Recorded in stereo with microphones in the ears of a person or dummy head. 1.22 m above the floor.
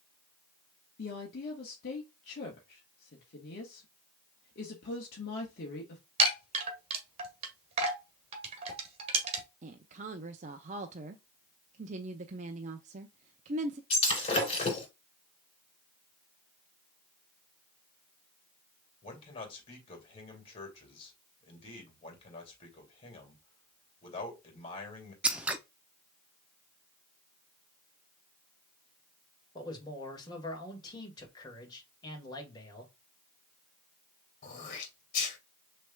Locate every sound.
1.0 s a woman speaking: 55° left (ahead or behind), 1.5 m
6.2 s a chime: 35° right (ahead or behind), 1.6 m
9.6 s a woman speaking: 40° right (ahead or behind), 0.5 m
13.9 s breaking glass: 35° left (ahead or behind), 3 m
19.0 s a man speaking: 35° left (ahead or behind), 2.5 m
25.2 s scissors: 10° right (ahead or behind), 0.5 m
29.6 s a man speaking: 25° left (ahead or behind), 1.9 m
34.4 s throat clearing: 45° left (ahead or behind), 2.5 m